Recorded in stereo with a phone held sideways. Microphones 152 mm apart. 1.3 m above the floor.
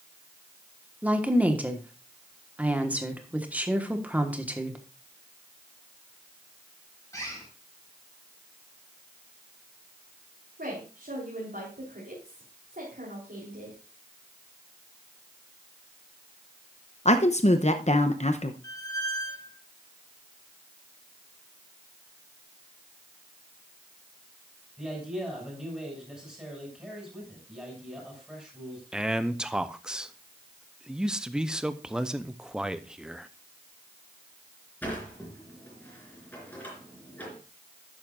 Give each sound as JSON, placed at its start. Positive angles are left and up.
{"t": 1.0, "sound": "a woman speaking", "side_deg": -10, "distance_m": 1.3}
{"t": 7.1, "sound": "a bird", "side_deg": 20, "distance_m": 5.0}
{"t": 10.6, "sound": "a woman speaking", "side_deg": -80, "distance_m": 3.5}
{"t": 17.1, "sound": "a woman speaking", "side_deg": 50, "distance_m": 0.7}
{"t": 18.6, "sound": "a squeak", "side_deg": 25, "distance_m": 2.0}
{"t": 24.8, "sound": "a man speaking", "side_deg": -5, "distance_m": 7.0}
{"t": 28.9, "sound": "a man speaking", "side_deg": -5, "distance_m": 0.5}
{"t": 34.8, "sound": "a sliding door", "side_deg": 10, "distance_m": 4.0}